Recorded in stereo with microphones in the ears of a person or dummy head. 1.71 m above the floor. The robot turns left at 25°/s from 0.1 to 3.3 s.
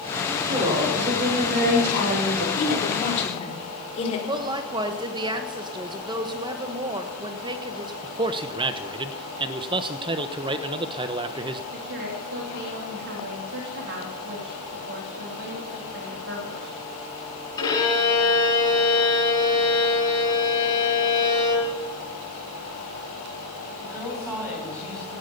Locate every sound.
0.3 s a woman speaking: 25° right, 7.5 m; by 2.5 s 80° right, 7.5 m
2.6 s a woman speaking: 50° left (ahead or behind), 4 m; by 4.2 s 35° left (ahead or behind), 4 m
4.3 s a woman speaking: 25° right (ahead or behind), 1.6 m
8.0 s a man speaking: 25° right (ahead or behind), 1.1 m
11.7 s a woman speaking: 55° right (ahead or behind), 3.5 m
17.6 s a violin: 20° left (ahead or behind), 7.5 m
23.8 s a woman speaking: 10° right (ahead or behind), 9 m